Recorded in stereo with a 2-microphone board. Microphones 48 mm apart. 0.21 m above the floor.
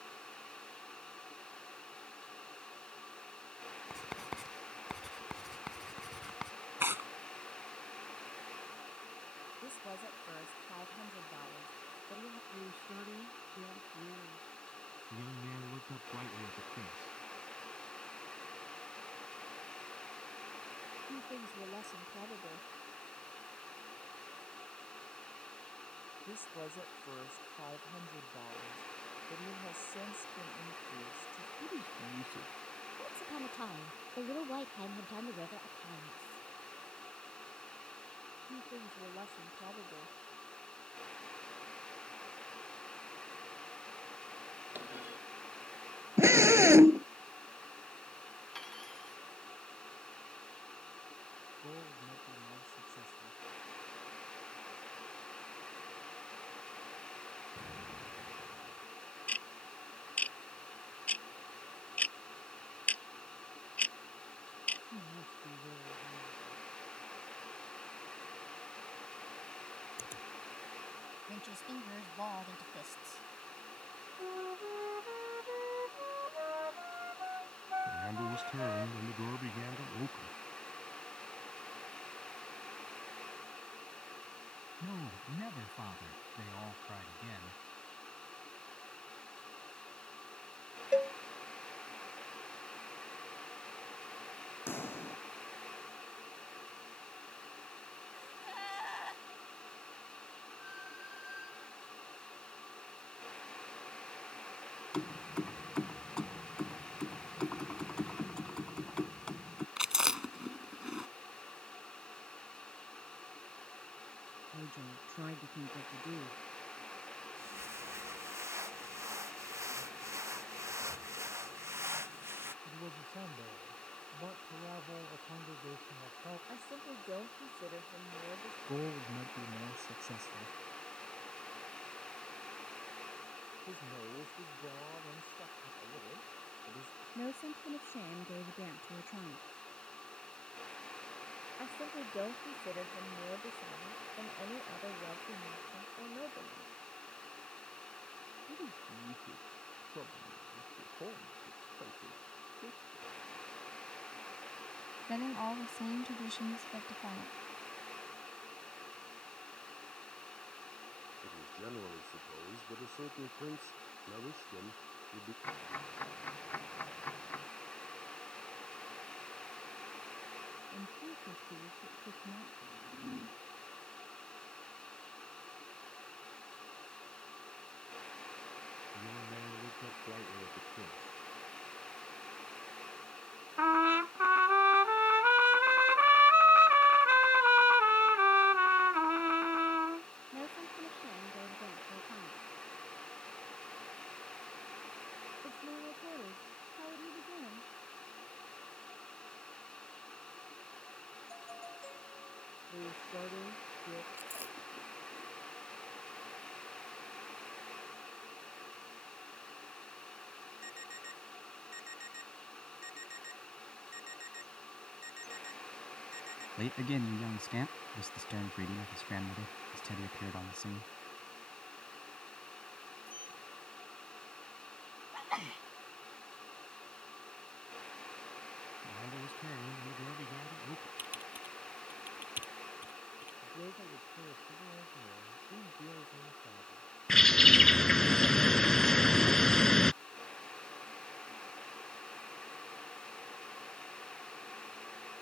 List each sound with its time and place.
3.9 s writing: 5° right (ahead or behind)
6.8 s tearing paper: 55° right (ahead or behind)
9.6 s a woman speaking: 40° left (ahead or behind)
12.5 s a woman speaking: 40° right (ahead or behind)
15.1 s a man speaking: 25° right (ahead or behind)
21.1 s a woman speaking: 5° left (ahead or behind)
26.3 s a woman speaking: 45° left (ahead or behind)
31.6 s a man speaking: 30° right (ahead or behind)
33.0 s a woman speaking: 25° left (ahead or behind)
38.5 s a woman speaking: 80° right
44.8 s a clunk: 40° right (ahead or behind)
46.2 s a scream: 70° right (ahead or behind)
48.5 s cutlery clinking: 10° left (ahead or behind)
51.6 s a man speaking: 75° right (ahead or behind)
57.5 s an explosion: 45° right (ahead or behind)
59.3 s ticking: 30° left (ahead or behind)
64.9 s a woman speaking: 50° left (ahead or behind)
70.0 s a finger snap: 55° left (ahead or behind)
71.3 s a woman speaking: 5° left (ahead or behind)
74.2 s a flute: 60° right (ahead or behind)
77.9 s a man speaking: 20° right (ahead or behind)
84.8 s a man speaking: 5° left (ahead or behind)
90.9 s a cowbell: 20° right (ahead or behind)
94.7 s a pop: 50° left (ahead or behind)
98.1 s a gasp: 10° left (ahead or behind)
100.6 s a squeak: 20° right (ahead or behind)
104.9 s keys jangling: 15° left (ahead or behind)
109.8 s chewing: 15° right (ahead or behind)
114.5 s a woman speaking: 50° right (ahead or behind)
117.4 s footsteps: 65° right (ahead or behind); by 122.5 s 55° right (ahead or behind)
122.7 s a man speaking: 75° right (ahead or behind)
126.5 s a woman speaking: 85° right
128.7 s a man speaking: 75° right (ahead or behind)
133.7 s a man speaking: 35° left (ahead or behind)
137.2 s a woman speaking: 55° left (ahead or behind)
141.6 s a woman speaking: 15° left (ahead or behind)
148.5 s a man speaking: 35° right (ahead or behind)
155.1 s a woman speaking: 10° left (ahead or behind)
161.2 s a man speaking: 75° right (ahead or behind)
165.4 s ticking: 40° left (ahead or behind)
170.7 s a woman speaking: 25° right (ahead or behind)
172.6 s a whoosh: 60° right (ahead or behind)
178.9 s a man speaking: 65° right (ahead or behind)
183.6 s a trumpet: 50° right (ahead or behind)
190.3 s a woman speaking: 20° right (ahead or behind)
195.4 s a woman speaking: 60° right (ahead or behind)
201.3 s a doorbell: 15° left (ahead or behind)
202.7 s a woman speaking: 65° left (ahead or behind)
204.1 s chewing: 50° right (ahead or behind)
210.6 s an alarm: 85° right
216.6 s a man speaking: 20° left (ahead or behind)
223.1 s a sliding door: 40° left (ahead or behind)
225.1 s a sneeze: 20° right (ahead or behind)
228.8 s a man speaking: 40° left (ahead or behind)
231.0 s typing on a keyboard: 45° right (ahead or behind)
233.4 s a man speaking: 55° left (ahead or behind)
237.1 s a bird: 10° left (ahead or behind)